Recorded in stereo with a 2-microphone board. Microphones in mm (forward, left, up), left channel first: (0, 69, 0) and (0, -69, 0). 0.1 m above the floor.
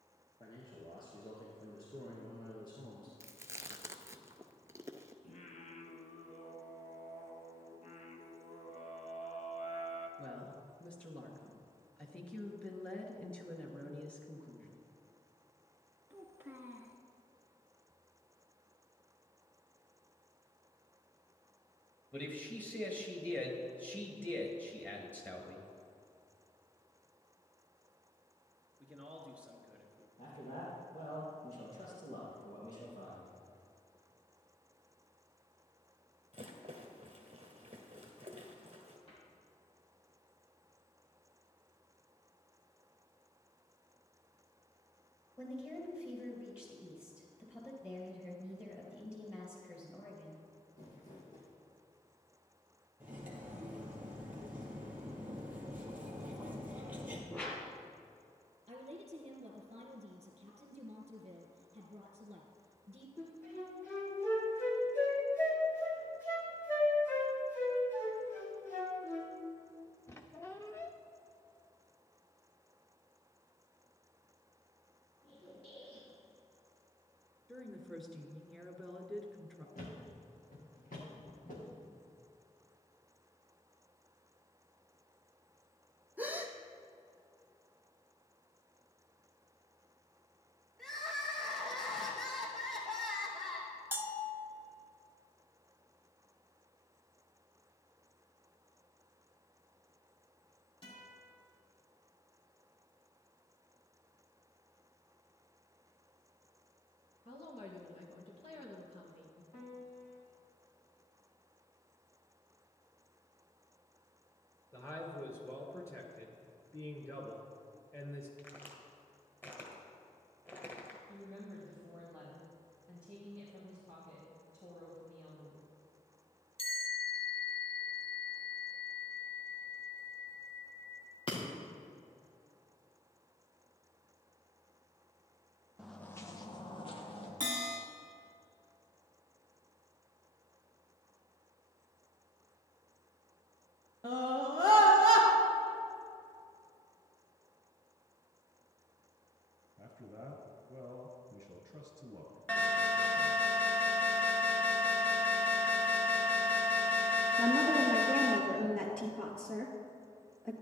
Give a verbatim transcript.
financial loss resulting from restoring one of those homes. Well, Mister Larkham, I think you have been led into an erroneous conclusion. Papa. But if she says she did, she did, she added stoutly. We can all do some good if we... After that, well, we shall trust to luck for what we shall find. When the caribou fever reached the east, the public there had heard neither of the Indian massacres in Oregon. I related to him what the final deeds of Captain Dumont d'Urville had brought to light. Deep... During the first evening, Arabella did come trouble. How long are you and I going to play our little comedy? The hive was well protected, being double, and this... He remembered the foreign letter, and taking it from his pocket, tore open the envelope. After that, well, we shall trust to luck. My mother and my grandmother own that teapot, sir.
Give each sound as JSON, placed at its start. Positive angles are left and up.
{"t": 0.4, "sound": "a man speaking", "side_deg": 35, "distance_m": 1.6}
{"t": 3.2, "sound": "chewing", "side_deg": -20, "distance_m": 0.5}
{"t": 5.2, "sound": "singing", "side_deg": 60, "distance_m": 1.3}
{"t": 10.2, "sound": "a woman speaking", "side_deg": 10, "distance_m": 1.7}
{"t": 16.1, "sound": "a child speaking", "side_deg": -15, "distance_m": 0.9}
{"t": 22.1, "sound": "a man speaking", "side_deg": 10, "distance_m": 1.9}
{"t": 28.8, "sound": "a man speaking", "side_deg": -10, "distance_m": 1.4}
{"t": 30.2, "sound": "a man speaking", "side_deg": 65, "distance_m": 3.5}
{"t": 36.3, "sound": "a rattle", "side_deg": -50, "distance_m": 1.3}
{"t": 39.1, "sound": "a cupboard door", "side_deg": 45, "distance_m": 3.0}
{"t": 45.4, "sound": "a woman speaking", "side_deg": 20, "distance_m": 2.0}
{"t": 50.8, "sound": "crumpling", "side_deg": 70, "distance_m": 3.5}
{"t": 53.0, "sound": "cutlery clinking", "side_deg": -15, "distance_m": 1.9}
{"t": 57.3, "sound": "a whoosh", "side_deg": 15, "distance_m": 2.0}
{"t": 58.7, "sound": "a woman speaking", "side_deg": -50, "distance_m": 2.0}
{"t": 63.2, "sound": "a flute", "side_deg": 20, "distance_m": 3.0}
{"t": 70.1, "sound": "a squeak", "side_deg": 20, "distance_m": 0.9}
{"t": 75.2, "sound": "a squeak", "side_deg": 45, "distance_m": 3.0}
{"t": 77.5, "sound": "a woman speaking", "side_deg": 0, "distance_m": 1.2}
{"t": 79.8, "sound": "a thud", "side_deg": 70, "distance_m": 3.0}
{"t": 86.2, "sound": "a gasp", "side_deg": -15, "distance_m": 0.8}
{"t": 90.8, "sound": "crying", "side_deg": 0, "distance_m": 2.5}
{"t": 93.9, "sound": "a bell", "side_deg": -15, "distance_m": 0.6}
{"t": 100.8, "sound": "a guitar", "side_deg": 40, "distance_m": 4.0}
{"t": 107.2, "sound": "a woman speaking", "side_deg": 50, "distance_m": 2.0}
{"t": 109.5, "sound": "a piano", "side_deg": 55, "distance_m": 3.0}
{"t": 114.7, "sound": "a man speaking", "side_deg": 20, "distance_m": 1.8}
{"t": 118.4, "sound": "a crack", "side_deg": 15, "distance_m": 1.5}
{"t": 121.1, "sound": "a woman speaking", "side_deg": 25, "distance_m": 3.0}
{"t": 126.6, "sound": "a bell", "side_deg": 45, "distance_m": 0.9}
{"t": 131.3, "sound": "breaking glass", "side_deg": 40, "distance_m": 3.0}
{"t": 135.8, "sound": "footsteps", "side_deg": -10, "distance_m": 0.7}
{"t": 137.4, "sound": "a bell", "side_deg": 65, "distance_m": 2.5}
{"t": 144.0, "sound": "a scream", "side_deg": 30, "distance_m": 2.5}
{"t": 149.8, "sound": "a man speaking", "side_deg": -25, "distance_m": 1.3}
{"t": 152.5, "sound": "an alarm", "side_deg": 10, "distance_m": 1.0}
{"t": 157.4, "sound": "a woman speaking", "side_deg": 5, "distance_m": 2.5}